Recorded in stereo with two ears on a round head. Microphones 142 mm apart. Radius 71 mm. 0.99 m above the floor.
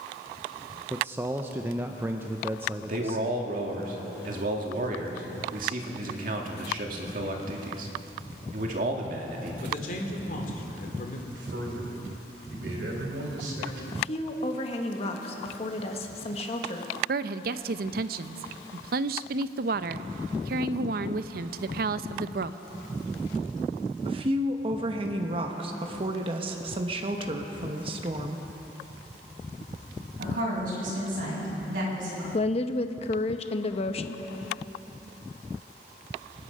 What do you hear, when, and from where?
0.9 s a man speaking: 15° right (ahead or behind), 0.6 m
2.8 s a man speaking: 55° right (ahead or behind), 2 m
9.6 s a man speaking: 55° left (ahead or behind), 2.5 m
11.3 s a man speaking: 80° right, 4 m
13.9 s a woman speaking: 40° left (ahead or behind), 1.6 m
17.1 s a woman speaking: 60° right (ahead or behind), 0.6 m
24.1 s a woman speaking: 35° right (ahead or behind), 1.0 m
30.2 s a woman speaking: 55° right (ahead or behind), 7 m
32.3 s a woman speaking: 40° left (ahead or behind), 0.8 m